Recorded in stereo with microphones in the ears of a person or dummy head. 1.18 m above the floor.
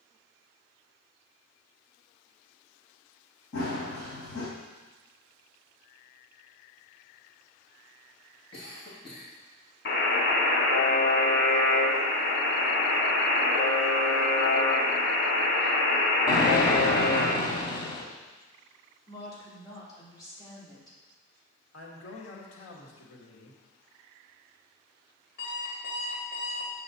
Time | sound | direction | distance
3.5 | running footsteps | 70° left (ahead or behind) | 3.5 m
8.5 | a cough | 30° left (ahead or behind) | 2 m
9.8 | a buzzer | 70° left (ahead or behind) | 2.5 m
16.3 | an explosion | 25° left (ahead or behind) | 1.4 m
19.1 | a woman speaking | 20° left (ahead or behind) | 3.5 m
21.7 | a man speaking | 80° left | 1.9 m
25.4 | an alarm clock | 60° left (ahead or behind) | 2.5 m